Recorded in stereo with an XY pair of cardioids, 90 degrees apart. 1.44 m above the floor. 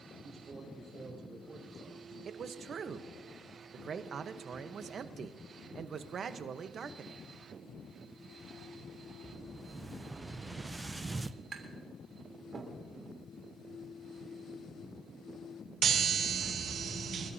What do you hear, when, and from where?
0.2 s a man speaking: 40° right, 6.5 m
2.2 s a man speaking: 60° right, 1.0 m
9.2 s an explosion: 25° right, 0.6 m
11.5 s tapping: 55° right, 3 m
15.8 s a chime: 70° right, 1.6 m